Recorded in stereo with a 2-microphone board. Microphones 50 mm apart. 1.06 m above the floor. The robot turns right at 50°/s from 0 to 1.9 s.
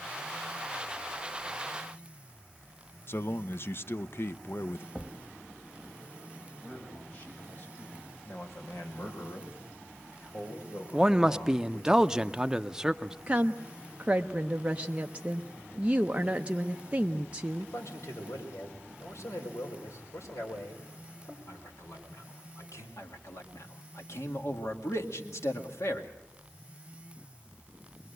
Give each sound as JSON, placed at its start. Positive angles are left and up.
{"t": 3.1, "sound": "a man speaking", "side_deg": 50, "distance_m": 0.6}
{"t": 5.0, "sound": "a thud", "side_deg": 0, "distance_m": 1.1}
{"t": 6.6, "sound": "a man speaking", "side_deg": 30, "distance_m": 7.0}
{"t": 8.2, "sound": "a man speaking", "side_deg": 60, "distance_m": 5.0}
{"t": 10.9, "sound": "a man speaking", "side_deg": -10, "distance_m": 0.6}
{"t": 13.3, "sound": "a woman speaking", "side_deg": -25, "distance_m": 0.6}
{"t": 17.6, "sound": "a man speaking", "side_deg": 70, "distance_m": 4.5}
{"t": 21.5, "sound": "a man speaking", "side_deg": 80, "distance_m": 4.0}
{"t": 23.0, "sound": "a man speaking", "side_deg": 70, "distance_m": 2.0}